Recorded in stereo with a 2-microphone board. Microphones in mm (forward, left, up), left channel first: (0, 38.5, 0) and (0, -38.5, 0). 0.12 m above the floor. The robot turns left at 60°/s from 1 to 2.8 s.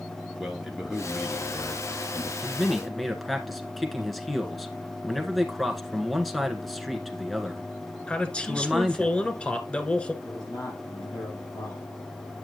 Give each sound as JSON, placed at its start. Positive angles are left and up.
{"t": 0.4, "sound": "a man speaking", "azimuth_deg": -175, "distance_m": 1.5}
{"t": 2.4, "sound": "a man speaking", "side_deg": -10, "distance_m": 1.4}
{"t": 8.1, "sound": "a man speaking", "side_deg": 15, "distance_m": 1.5}
{"t": 10.2, "sound": "a man speaking", "side_deg": 55, "distance_m": 4.0}